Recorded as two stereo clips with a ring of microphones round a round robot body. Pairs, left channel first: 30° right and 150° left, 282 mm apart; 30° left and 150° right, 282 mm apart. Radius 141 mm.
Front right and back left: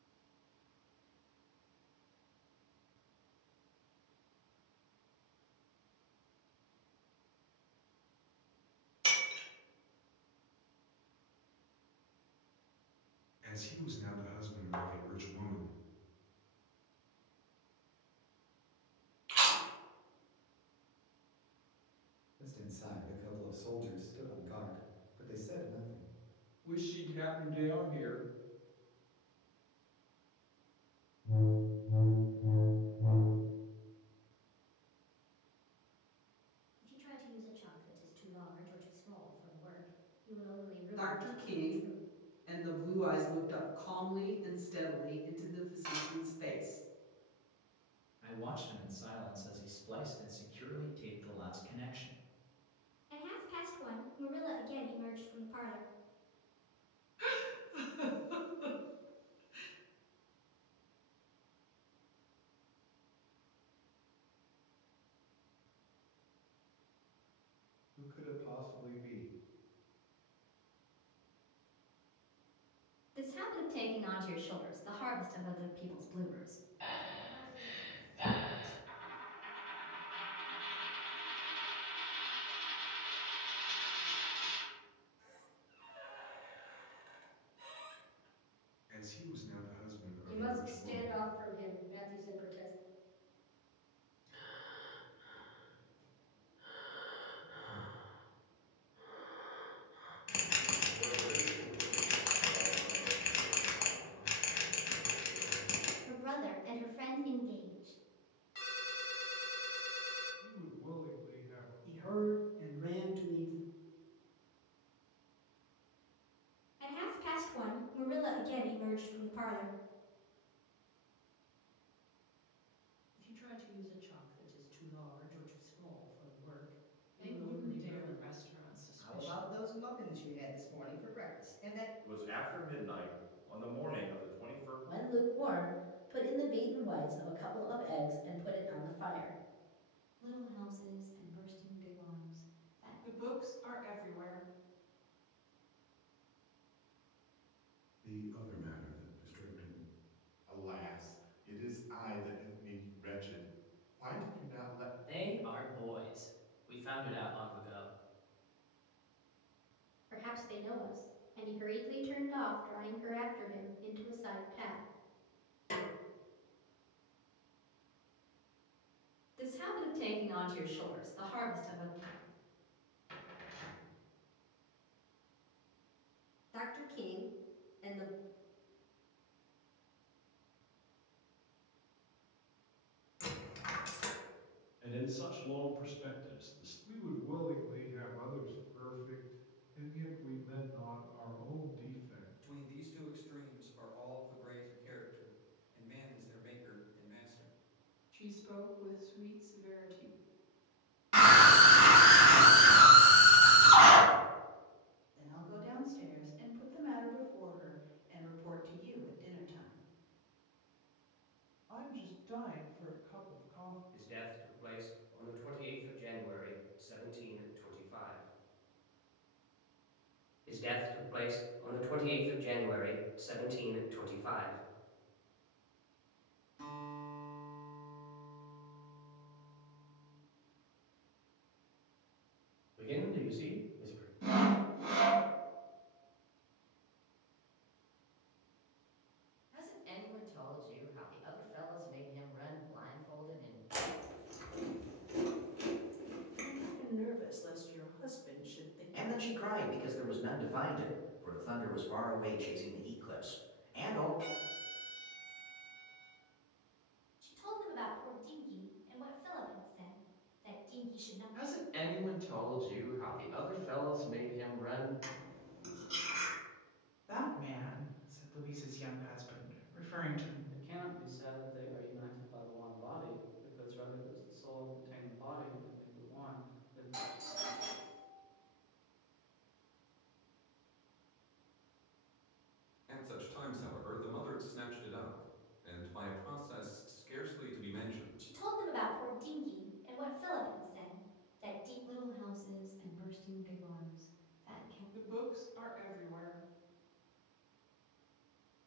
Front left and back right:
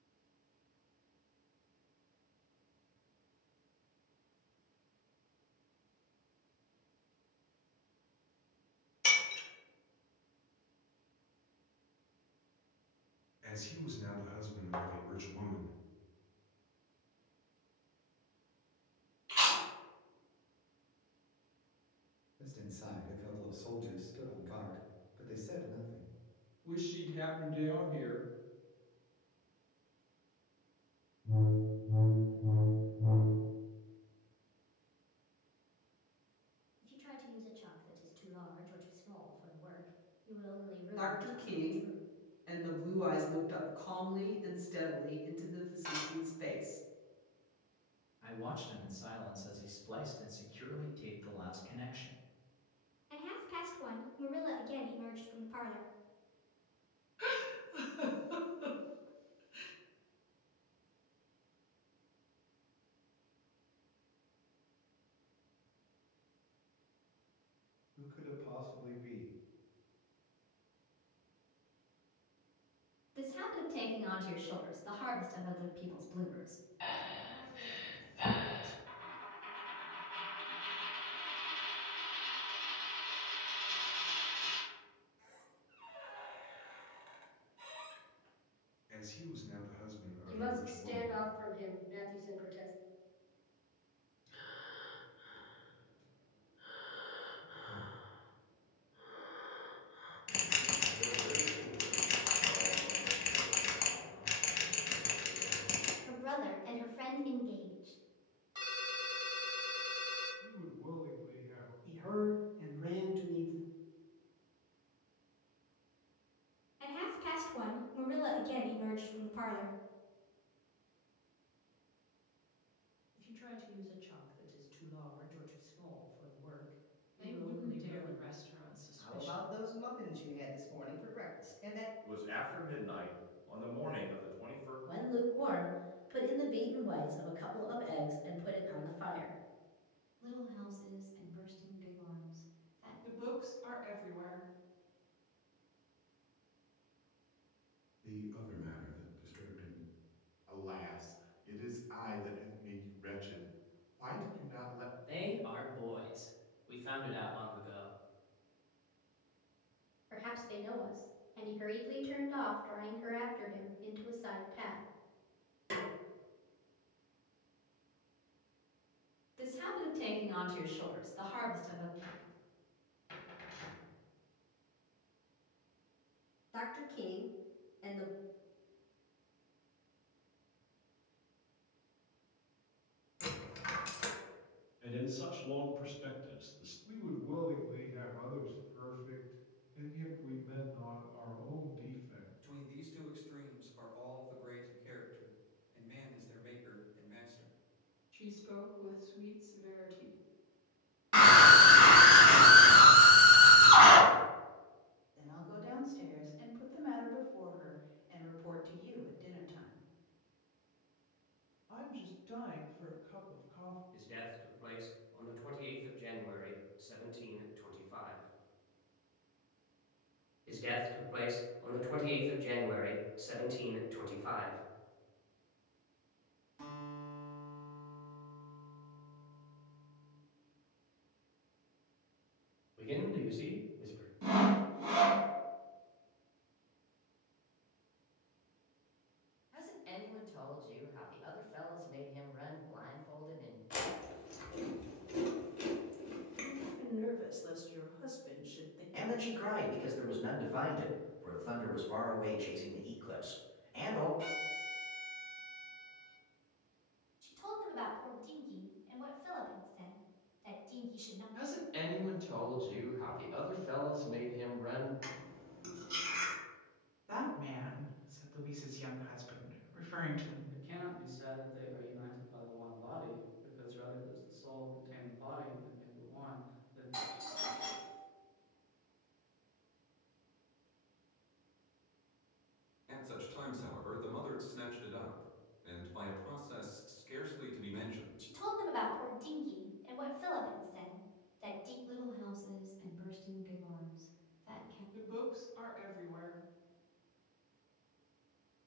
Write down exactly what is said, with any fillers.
as he was now the husband of a rich woman. Just inside, a couple of soldiers stood on guard, but they said nothing. Wish she'd happen down here. If you try to use a chuck that is too large or too small for the work, you will only ruin Doctor the chuck King for the troop. And the blue eyes looked up calmly and steadily into the physician's face. I watched him in silence as he spliced and securely taped the last connection. At half past one, Marilla again emerged from the parlor. Who could it possibly be? This habit of taking onto your shoulders the harvest of other people's bloomers. As he was now the husband of you a must rich stand woman. off from him, Matthew said grotesquely. Her brother and her friend engaged. He would willingly have. He heard and ran to meet them. At half past one, Marilla again emerged from the parlor. If you try to use a chuck that is too large or too small for the work, you will only ruin the restaurant's suspicion. How about those muffins you had this morning for breakfast? And that... It was after midnight on the morning of the twenty-first. When lukewarm, put in the beaten whites of a couple of eggs and put it on the fire. Little houses and bursting big ones. That... The books are everywhere. The other matter that disturbed him. Alas, it is I that have made you wretched. Why did you not let... They are boys. We found it out long ago. Perhaps they know us, and he hurriedly turned off, drawing her after him into a side path. This habit of taking onto your shoulders the harvest of a... Doctor King and the... And in such long perspectives, the... We would willingly have others perfect, and yet we mend not our own defect. Between these two extremes are all the great in character, and man is their maker and master. She spoke with sweet severity. Then I'll go downstairs and put the matter before her and report to you at dinner time. I'm just dying for a cup of coffee. His death took place on the twenty-eighth of January, seventeen twenty-five. His death took place on the twenty-eighth of January, seventeen twenty-five. Begin, do you see? Whisper. Hasn't anyone told you how the other fellows made him run blindfolded and... You have been nervous lest your husband should think... And then she cried because there was none to find him, for the thunder was far away chasing the eclipse. And all... She told them about poor Dinky and what Philip had said, that Dinky should not... Hasn't anyone told you how the other fellows made him run... That man, said Louise's young husband, referring to him. It cannot be said that they are united by the one body, because rather does the soul contain the body and make it one, than... At such times, however, the mother snatched it up, and by a process scarcely to be mentioned... She told them about poor Dinky and what Philip had said, that Dink... Little houses and bursting big ones, that kept... The books are everywhere.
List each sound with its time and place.
9.0 s breaking glass: 85° left, 0.5 m
13.4 s a man speaking: 135° left, 1.4 m
14.7 s a thud: 55° right, 0.9 m
19.3 s chewing: 130° left, 0.5 m
22.4 s a man speaking: 130° left, 0.9 m
26.6 s a woman speaking: 175° right, 1.6 m
31.2 s a whoosh: 50° right, 0.5 m
36.8 s a woman speaking: 165° left, 1.7 m
41.0 s a woman speaking: 70° right, 1.6 m
45.9 s dishes clattering: 155° left, 1.1 m
48.2 s a man speaking: 100° left, 1.4 m
53.1 s a woman speaking: 55° right, 0.8 m
57.2 s a giggle: 55° right, 0.9 m
68.0 s a man speaking: 165° left, 1.6 m
73.2 s a woman speaking: 165° right, 1.8 m
76.8 s breathing: 85° left, 0.9 m
78.9 s a dropped coin: 150° right, 1.1 m
85.2 s a squeak: 150° right, 0.7 m
88.9 s a man speaking: 45° right, 1.4 m
90.2 s a woman speaking: 55° right, 1.5 m
94.3 s breathing: 80° left, 1.0 m
100.3 s a bell: 15° right, 0.6 m
106.1 s a woman speaking: 115° left, 1.0 m
108.5 s a ringtone: 75° right, 1.1 m
110.4 s a man speaking: 160° right, 2.0 m
111.8 s a man speaking: 175° left, 1.4 m
116.8 s a woman speaking: 20° left, 1.1 m
123.2 s a woman speaking: 45° right, 1.4 m
127.2 s a woman speaking: 150° right, 2.0 m
129.0 s a man speaking: 15° right, 1.0 m
132.0 s a man speaking: 145° left, 1.7 m
134.9 s a woman speaking: 150° right, 1.2 m
140.2 s a woman speaking: 175° left, 1.7 m
143.0 s a woman speaking: 75° right, 1.7 m
148.0 s a man speaking: 105° right, 1.3 m
150.5 s a man speaking: 175° left, 1.2 m
155.0 s a man speaking: 115° right, 1.0 m
160.1 s a woman speaking: 120° left, 1.3 m
165.7 s a snare drum: 95° right, 0.7 m
169.4 s a woman speaking: 135° right, 1.5 m
171.9 s a cupboard door: 100° left, 1.2 m
176.5 s a woman speaking: 20° right, 0.9 m
183.2 s a dropped coin: 5° right, 0.6 m
184.8 s a man speaking: 120° right, 1.3 m
186.8 s a man speaking: 95° right, 1.5 m
192.4 s a man speaking: 120° right, 1.4 m
198.1 s a woman speaking: 170° left, 0.9 m
201.1 s a scream: 170° left, 1.0 m
205.2 s a woman speaking: 150° left, 1.0 m
211.7 s a woman speaking: 80° left, 1.1 m
213.9 s a man speaking: 30° right, 1.0 m
220.5 s a man speaking: 130° right, 1.4 m
226.6 s a guitar: 160° right, 0.9 m
232.8 s a man speaking: 115° left, 1.4 m
234.2 s sawing: 155° right, 1.1 m
239.5 s a woman speaking: 115° left, 1.0 m
243.7 s chewing: 90° left, 0.7 m
246.4 s a woman speaking: 85° right, 1.0 m
248.9 s a man speaking: 60° right, 1.2 m
254.2 s a violin: 115° right, 0.7 m
257.2 s a woman speaking: 170° right, 1.9 m
261.3 s a woman speaking: 110° right, 0.9 m
265.0 s cutlery clinking: 160° right, 0.6 m
267.1 s a woman speaking: 110° right, 1.3 m
270.5 s a man speaking: 130° right, 1.0 m
276.9 s a doorbell: 170° left, 1.9 m
282.9 s a man speaking: 110° right, 1.0 m
288.2 s a woman speaking: 120° left, 1.4 m
291.8 s a woman speaking: 155° right, 1.8 m
294.9 s a woman speaking: straight behind, 1.5 m